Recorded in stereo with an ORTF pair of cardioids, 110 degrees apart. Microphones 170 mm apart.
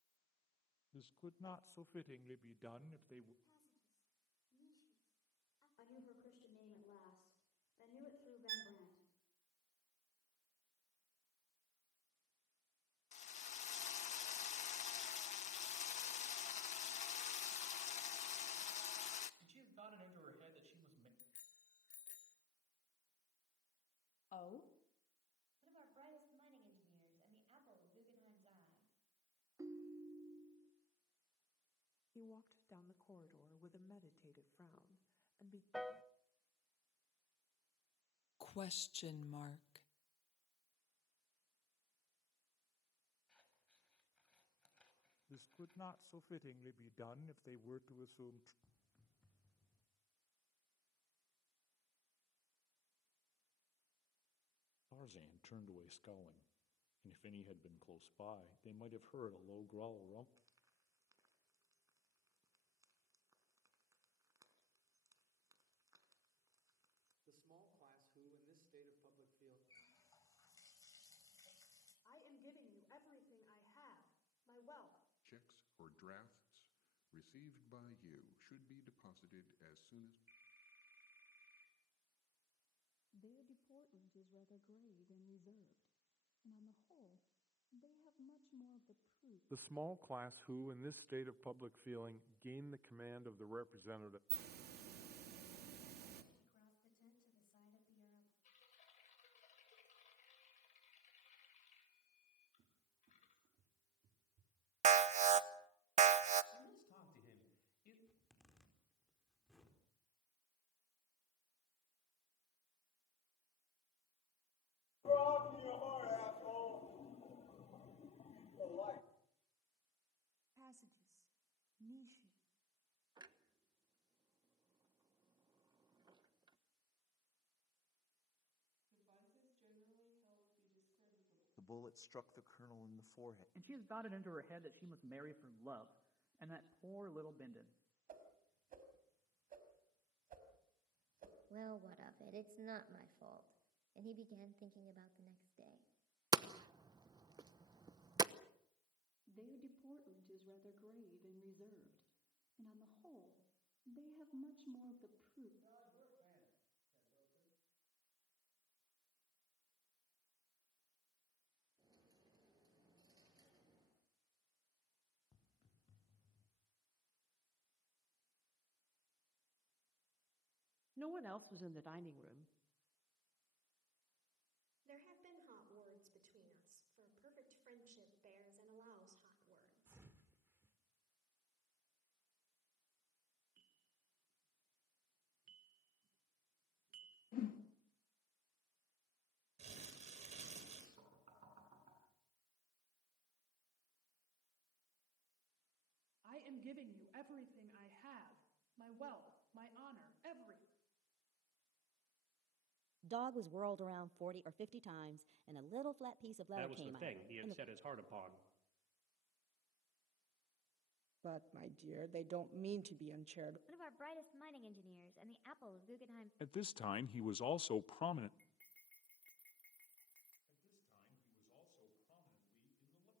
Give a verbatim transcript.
This could not so fittingly be done if they would. I knew her Christian name at last. I knew it through Rembrandt. Did she have gotten into her head that she was married? Oh? One of our brightest mining engineers and the apple of Guggenheim's eye. He walked down the corridor with a meditative frown and began. Question mark. This could not so fittingly be done if they were to assume. Tr- Tarzan turned away scowling, and if any had been close by, they might have heard a low growl rump. The small class who, in this state of public field... I am giving you everything I have, my wealth. Checks or drafts received by you should be deposited as soon as... Their deportment is rather grave and reserved, and on the whole, they have much more of the proof. The small class who, in this state of public feeling, gain the command of the representative... Passages, niches. Devices generally held to be discreditable. The bullet struck the colonel in the forehead. And she has got it into her head that she must marry for love. And that poor little Bindon. Well, what of it? It's not my fault. And he began thinking about the next day. Their deportment is rather grave and reserved, and on the whole, they have much more of the proof. No one else was in the dining room. There have been hot words between us, for perfect friendship bears and allows hot words. I am giving you everything I have, my wealth, my honor, everything. Dog was whirled around forty or fifty times, and a little flat piece of leather came out. That was the thing he had set his heart upon. But, my dear, they don't mean to be uncharitable. One of our brightest mining engineers, and the apple of Guggenheim. At this time, he was also prominent. At this time, he was also prominently in the...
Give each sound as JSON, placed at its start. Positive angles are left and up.
{"t": 0.9, "sound": "a man speaking", "azimuth_deg": 35, "distance_m": 1.1}
{"t": 3.4, "sound": "a woman speaking", "azimuth_deg": 20, "distance_m": 6.5}
{"t": 5.8, "sound": "a woman speaking", "azimuth_deg": 70, "distance_m": 6.0}
{"t": 8.5, "sound": "a violin", "azimuth_deg": -70, "distance_m": 0.5}
{"t": 13.1, "sound": "a drill", "azimuth_deg": 45, "distance_m": 1.5}
{"t": 19.4, "sound": "a man speaking", "azimuth_deg": -40, "distance_m": 7.0}
{"t": 21.2, "sound": "a bicycle bell", "azimuth_deg": 45, "distance_m": 2.5}
{"t": 24.3, "sound": "a woman speaking", "azimuth_deg": 50, "distance_m": 2.5}
{"t": 25.6, "sound": "a woman speaking", "azimuth_deg": -35, "distance_m": 9.0}
{"t": 29.6, "sound": "a ringtone", "azimuth_deg": -20, "distance_m": 1.9}
{"t": 32.1, "sound": "a woman speaking", "azimuth_deg": 15, "distance_m": 2.0}
{"t": 35.7, "sound": "a piano", "azimuth_deg": 0, "distance_m": 1.3}
{"t": 38.4, "sound": "a woman speaking", "azimuth_deg": 35, "distance_m": 0.6}
{"t": 43.3, "sound": "scissors", "azimuth_deg": 5, "distance_m": 7.5}
{"t": 45.3, "sound": "a man speaking", "azimuth_deg": 20, "distance_m": 0.8}
{"t": 48.6, "sound": "footsteps", "azimuth_deg": 10, "distance_m": 6.5}
{"t": 54.9, "sound": "a man speaking", "azimuth_deg": 40, "distance_m": 1.1}
{"t": 60.4, "sound": "frying", "azimuth_deg": -20, "distance_m": 4.0}
{"t": 67.3, "sound": "a man speaking", "azimuth_deg": -55, "distance_m": 5.0}
{"t": 69.7, "sound": "a running tap", "azimuth_deg": 20, "distance_m": 6.0}
{"t": 72.0, "sound": "a woman speaking", "azimuth_deg": 20, "distance_m": 5.5}
{"t": 75.2, "sound": "a man speaking", "azimuth_deg": 65, "distance_m": 1.5}
{"t": 80.3, "sound": "a phone ringing", "azimuth_deg": -15, "distance_m": 7.0}
{"t": 83.1, "sound": "a woman speaking", "azimuth_deg": 35, "distance_m": 1.6}
{"t": 89.5, "sound": "a man speaking", "azimuth_deg": -10, "distance_m": 0.7}
{"t": 94.3, "sound": "a hiss", "azimuth_deg": -70, "distance_m": 3.5}
{"t": 96.3, "sound": "a woman speaking", "azimuth_deg": 55, "distance_m": 9.5}
{"t": 98.4, "sound": "typing on a keyboard", "azimuth_deg": 45, "distance_m": 8.0}
{"t": 102.6, "sound": "a cupboard door", "azimuth_deg": -55, "distance_m": 3.5}
{"t": 104.8, "sound": "an alarm", "azimuth_deg": -45, "distance_m": 1.4}
{"t": 106.5, "sound": "a man speaking", "azimuth_deg": 60, "distance_m": 7.0}
{"t": 108.1, "sound": "a zipper", "azimuth_deg": 0, "distance_m": 5.0}
{"t": 115.0, "sound": "a shout", "azimuth_deg": 40, "distance_m": 2.0}
{"t": 120.6, "sound": "a woman speaking", "azimuth_deg": -15, "distance_m": 3.0}
{"t": 123.2, "sound": "a clunk", "azimuth_deg": -25, "distance_m": 1.3}
{"t": 128.9, "sound": "a woman speaking", "azimuth_deg": -40, "distance_m": 10.0}
{"t": 131.6, "sound": "a man speaking", "azimuth_deg": 20, "distance_m": 1.2}
{"t": 133.6, "sound": "a man speaking", "azimuth_deg": -15, "distance_m": 1.4}
{"t": 138.1, "sound": "a whoosh", "azimuth_deg": -55, "distance_m": 4.0}
{"t": 141.5, "sound": "a woman speaking", "azimuth_deg": -55, "distance_m": 2.0}
{"t": 146.3, "sound": "hammering", "azimuth_deg": -25, "distance_m": 0.9}
{"t": 149.3, "sound": "a woman speaking", "azimuth_deg": -5, "distance_m": 3.5}
{"t": 155.6, "sound": "a man speaking", "azimuth_deg": -45, "distance_m": 9.5}
{"t": 161.8, "sound": "a dropped coin", "azimuth_deg": -25, "distance_m": 9.5}
{"t": 165.3, "sound": "footsteps", "azimuth_deg": 35, "distance_m": 6.0}
{"t": 171.0, "sound": "a woman speaking", "azimuth_deg": -10, "distance_m": 1.4}
{"t": 174.8, "sound": "a woman speaking", "azimuth_deg": -50, "distance_m": 5.5}
{"t": 179.9, "sound": "a thud", "azimuth_deg": -15, "distance_m": 2.5}
{"t": 183.6, "sound": "a bell", "azimuth_deg": -55, "distance_m": 1.4}
{"t": 187.3, "sound": "a whoosh", "azimuth_deg": 55, "distance_m": 2.5}
{"t": 189.6, "sound": "crumpling", "azimuth_deg": -40, "distance_m": 8.0}
{"t": 191.0, "sound": "knocking", "azimuth_deg": -40, "distance_m": 9.5}
{"t": 196.2, "sound": "a woman speaking", "azimuth_deg": -65, "distance_m": 4.0}
{"t": 203.0, "sound": "a woman speaking", "azimuth_deg": -40, "distance_m": 0.6}
{"t": 206.6, "sound": "a man speaking", "azimuth_deg": -45, "distance_m": 1.9}
{"t": 211.2, "sound": "a woman speaking", "azimuth_deg": -45, "distance_m": 0.9}
{"t": 213.7, "sound": "a woman speaking", "azimuth_deg": 5, "distance_m": 1.4}
{"t": 216.4, "sound": "a man speaking", "azimuth_deg": 35, "distance_m": 0.6}
{"t": 218.4, "sound": "cutlery clinking", "azimuth_deg": 10, "distance_m": 2.5}
{"t": 220.5, "sound": "a man speaking", "azimuth_deg": 50, "distance_m": 7.5}